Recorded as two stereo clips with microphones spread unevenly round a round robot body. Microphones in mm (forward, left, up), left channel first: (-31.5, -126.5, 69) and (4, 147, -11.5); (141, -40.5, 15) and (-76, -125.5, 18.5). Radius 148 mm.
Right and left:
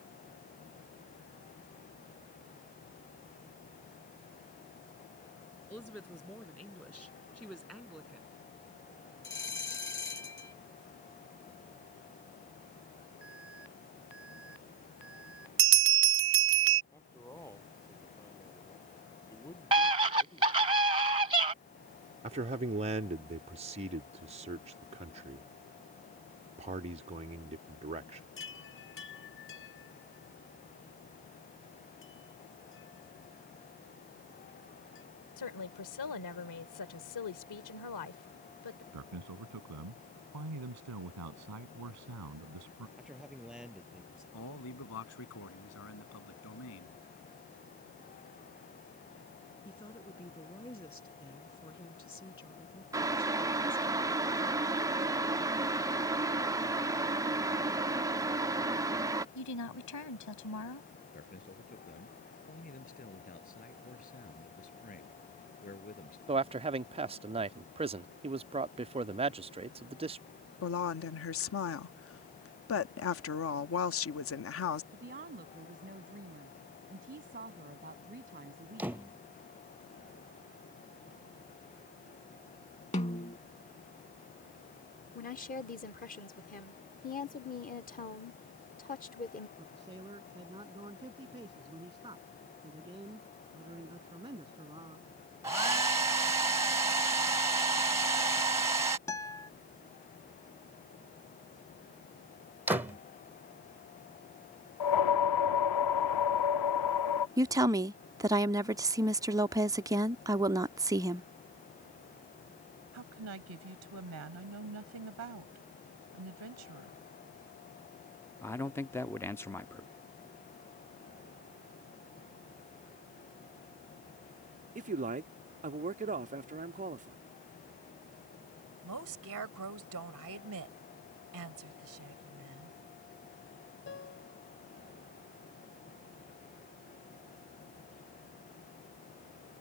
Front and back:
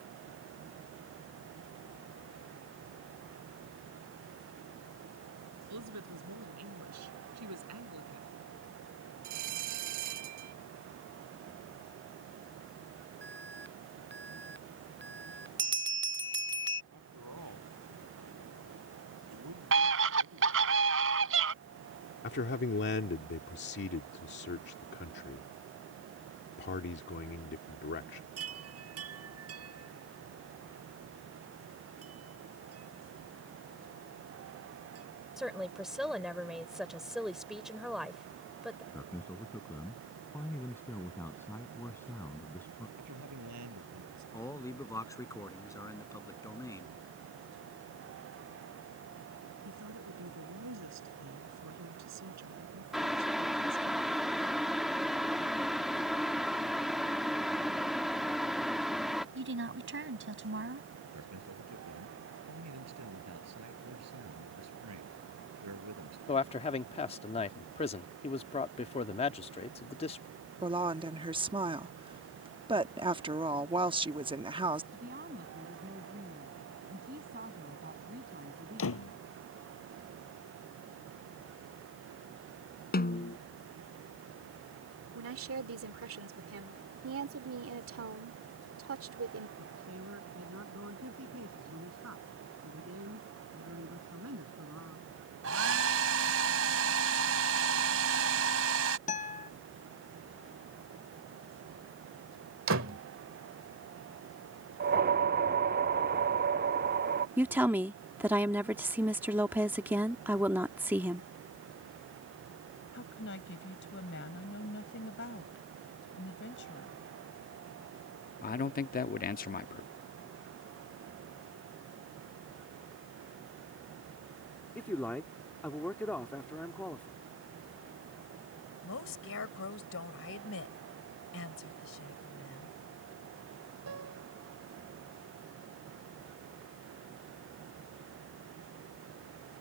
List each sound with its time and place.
5.7 s a woman speaking: straight behind; by 8.3 s 170° left
9.2 s a bell: 175° right
13.2 s an alarm: 120° right
15.6 s a bell: 125° left
16.9 s a man speaking: 175° right
19.7 s a scream: 155° left
22.2 s a man speaking: 40° left
28.4 s a chime: 145° right
35.4 s a woman speaking: 70° right
38.9 s a man speaking: 105° left
43.0 s a man speaking: 170° left
44.3 s a man speaking: 55° right
49.6 s a woman speaking: 170° right
52.9 s boiling: 110° left
59.4 s a woman speaking: 125° right
61.1 s a man speaking: 160° right
66.3 s a man speaking: 70° left
70.6 s a woman speaking: 110° right
74.9 s a woman speaking: 140° left
78.8 s a door slam: straight ahead
82.9 s a snare drum: 25° right
85.2 s a woman speaking: 165° right
89.6 s a man speaking: 155° left
95.4 s a hair dryer: 160° left
99.1 s a guitar: straight ahead
102.7 s a door slam: 160° left
104.8 s a whoosh: 110° right
107.4 s a woman speaking: 125° left
112.9 s a woman speaking: 70° left
118.4 s a man speaking: straight ahead
124.8 s a man speaking: 100° left
128.8 s a woman speaking: 60° left
133.9 s a piano: 145° right